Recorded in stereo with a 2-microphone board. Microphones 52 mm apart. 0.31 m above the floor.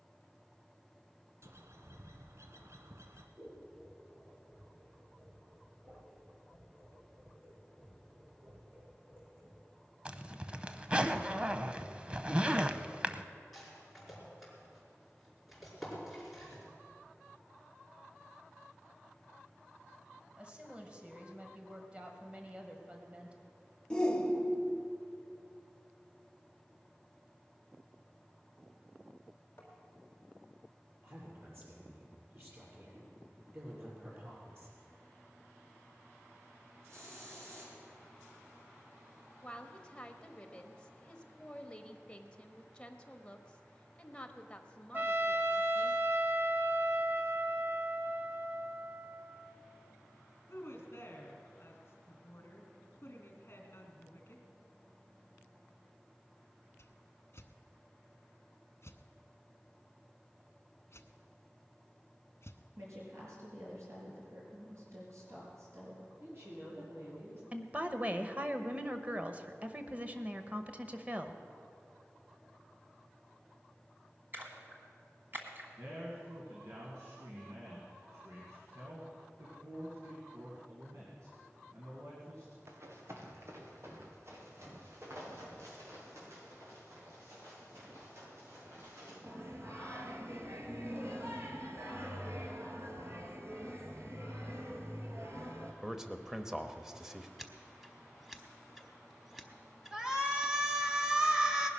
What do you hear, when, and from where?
1.4 s a bird: 60° right (ahead or behind), 1.4 m
3.4 s scissors: 30° right (ahead or behind), 6 m
10.1 s a zipper: 20° right (ahead or behind), 0.7 m
13.5 s a rattle: centre (ahead or behind), 5 m
20.4 s a woman speaking: 20° right (ahead or behind), 1.9 m
23.9 s a shout: 15° left (ahead or behind), 0.9 m
29.6 s tapping: 35° left (ahead or behind), 4 m
31.0 s a woman speaking: 50° right (ahead or behind), 6 m
36.9 s a hiss: 65° right (ahead or behind), 4.5 m
39.4 s a woman speaking: 25° left (ahead or behind), 1.1 m
44.9 s a trumpet: 35° right (ahead or behind), 1.0 m
50.5 s a woman speaking: 45° left (ahead or behind), 3 m
56.8 s a whoosh: 55° left (ahead or behind), 0.8 m
62.8 s a woman speaking: 65° right (ahead or behind), 5.5 m
66.2 s a woman speaking: 45° right (ahead or behind), 7.5 m
67.5 s a woman speaking: 25° right (ahead or behind), 0.9 m
74.3 s a splash: 40° right (ahead or behind), 1.7 m
75.8 s a man speaking: 65° right (ahead or behind), 2.5 m
82.7 s running footsteps: 55° right (ahead or behind), 2.5 m; by 89.2 s 60° right (ahead or behind), 11 m
89.3 s singing: 55° right (ahead or behind), 1.7 m
95.8 s a man speaking: 10° right (ahead or behind), 0.9 m
97.4 s scissors: 5° right (ahead or behind), 1.0 m
99.9 s a shout: 10° right (ahead or behind), 1.4 m